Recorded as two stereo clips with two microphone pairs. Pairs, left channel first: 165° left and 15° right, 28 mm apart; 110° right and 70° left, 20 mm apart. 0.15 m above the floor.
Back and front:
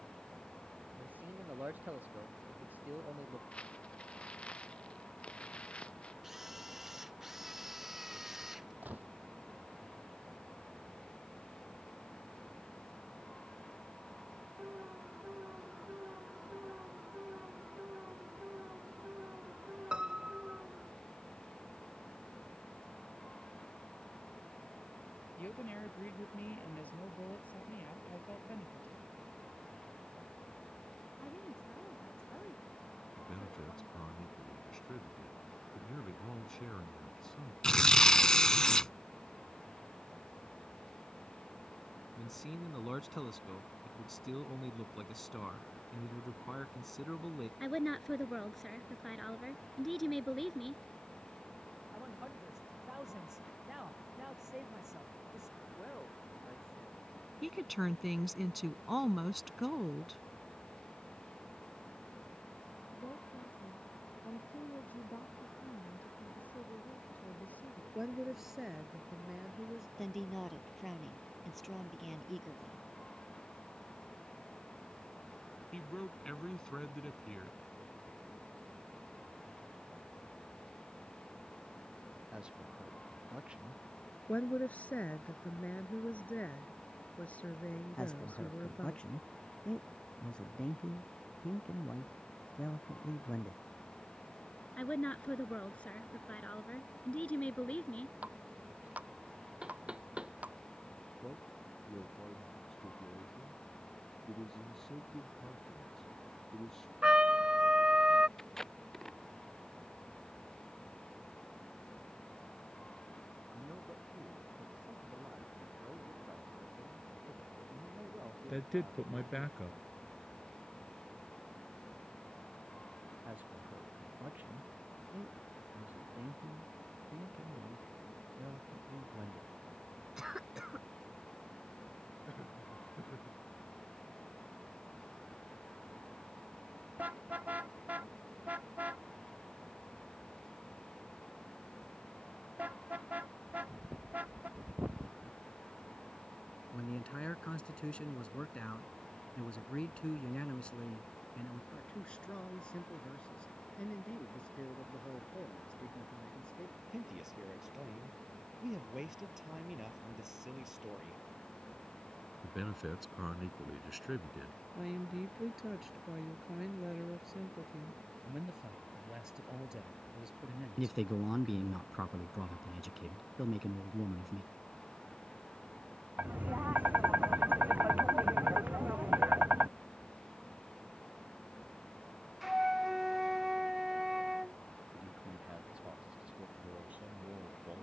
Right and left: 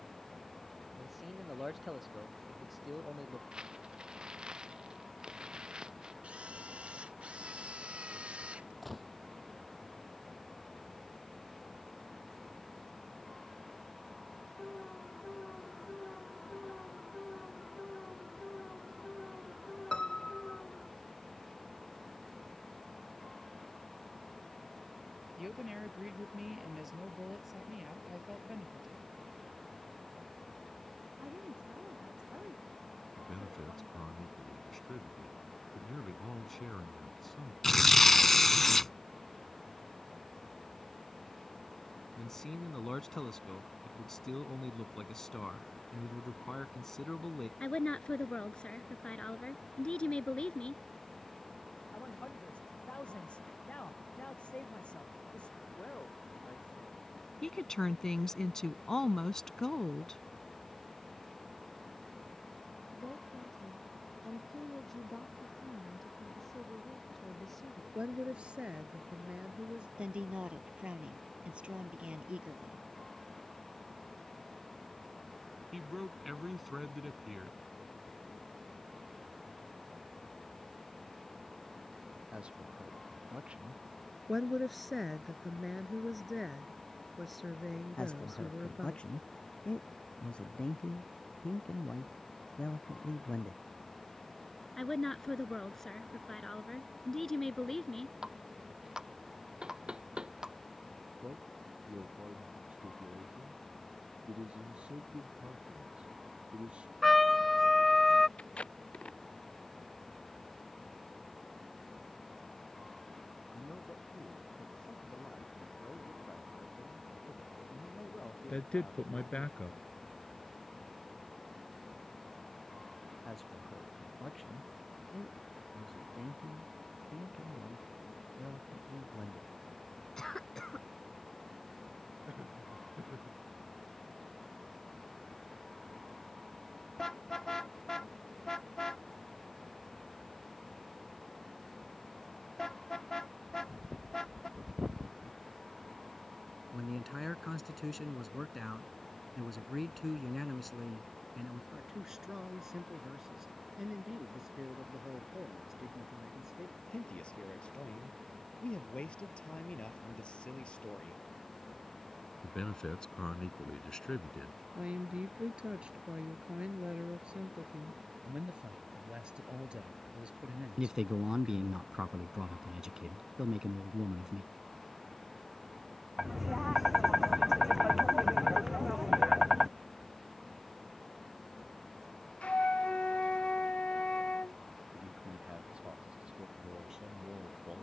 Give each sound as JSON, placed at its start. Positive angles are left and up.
{"t": 1.0, "sound": "a man speaking", "azimuth_deg": -10}
{"t": 3.5, "sound": "crumpling", "azimuth_deg": 115}
{"t": 6.2, "sound": "a camera shutter", "azimuth_deg": 60}
{"t": 8.8, "sound": "a gunshot", "azimuth_deg": -20}
{"t": 14.6, "sound": "an alarm", "azimuth_deg": -45}
{"t": 19.9, "sound": "a piano", "azimuth_deg": -75}
{"t": 25.4, "sound": "a woman speaking", "azimuth_deg": 150}
{"t": 31.2, "sound": "a woman speaking", "azimuth_deg": 110}
{"t": 33.2, "sound": "a man speaking", "azimuth_deg": -165}
{"t": 37.6, "sound": "tearing paper", "azimuth_deg": -165}
{"t": 42.2, "sound": "a man speaking", "azimuth_deg": -125}
{"t": 47.6, "sound": "a woman speaking", "azimuth_deg": -115}
{"t": 51.9, "sound": "a man speaking", "azimuth_deg": -90}
{"t": 55.7, "sound": "a woman speaking", "azimuth_deg": -120}
{"t": 57.4, "sound": "a woman speaking", "azimuth_deg": -105}
{"t": 62.9, "sound": "a woman speaking", "azimuth_deg": 175}
{"t": 68.0, "sound": "a woman speaking", "azimuth_deg": 60}
{"t": 70.0, "sound": "a woman speaking", "azimuth_deg": 80}
{"t": 75.7, "sound": "a man speaking", "azimuth_deg": 160}
{"t": 82.3, "sound": "a man speaking", "azimuth_deg": 40}
{"t": 84.3, "sound": "a woman speaking", "azimuth_deg": 160}
{"t": 88.0, "sound": "a man speaking", "azimuth_deg": -140}
{"t": 94.8, "sound": "a woman speaking", "azimuth_deg": -175}
{"t": 98.2, "sound": "a running tap", "azimuth_deg": 15}
{"t": 99.6, "sound": "knocking", "azimuth_deg": 35}
{"t": 101.2, "sound": "a man speaking", "azimuth_deg": 90}
{"t": 107.0, "sound": "a trumpet", "azimuth_deg": -30}
{"t": 108.4, "sound": "tape being pulled", "azimuth_deg": -120}
{"t": 113.5, "sound": "a man speaking", "azimuth_deg": -60}
{"t": 118.5, "sound": "a man speaking", "azimuth_deg": -115}
{"t": 123.2, "sound": "a man speaking", "azimuth_deg": -25}
{"t": 130.2, "sound": "a cough", "azimuth_deg": -75}
{"t": 132.2, "sound": "laughter", "azimuth_deg": 110}
{"t": 137.0, "sound": "a car horn", "azimuth_deg": -45}
{"t": 143.5, "sound": "breathing", "azimuth_deg": 0}
{"t": 146.7, "sound": "a man speaking", "azimuth_deg": 170}
{"t": 151.7, "sound": "a man speaking", "azimuth_deg": 130}
{"t": 156.9, "sound": "a man speaking", "azimuth_deg": -90}
{"t": 162.4, "sound": "a man speaking", "azimuth_deg": -100}
{"t": 164.8, "sound": "a woman speaking", "azimuth_deg": 60}
{"t": 168.2, "sound": "a man speaking", "azimuth_deg": 50}
{"t": 170.8, "sound": "a man speaking", "azimuth_deg": 70}
{"t": 176.2, "sound": "tapping", "azimuth_deg": -5}
{"t": 182.4, "sound": "a flute", "azimuth_deg": -100}
{"t": 184.9, "sound": "a man speaking", "azimuth_deg": 35}
{"t": 186.6, "sound": "a man speaking", "azimuth_deg": 15}